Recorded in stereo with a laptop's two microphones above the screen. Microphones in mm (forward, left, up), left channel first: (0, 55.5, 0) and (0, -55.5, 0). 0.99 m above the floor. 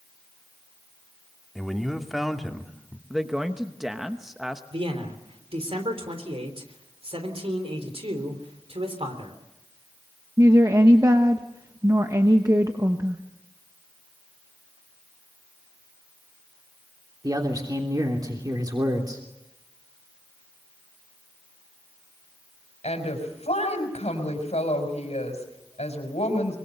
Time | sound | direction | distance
1.6 | a man speaking | centre (ahead or behind) | 2.5 m
3.1 | a woman speaking | 5° right (ahead or behind) | 0.9 m
4.7 | a man speaking | 60° right (ahead or behind) | 3.5 m
10.4 | a woman speaking | 30° right (ahead or behind) | 1.1 m
17.2 | a man speaking | 35° right (ahead or behind) | 3 m
22.8 | a woman speaking | 80° left | 5 m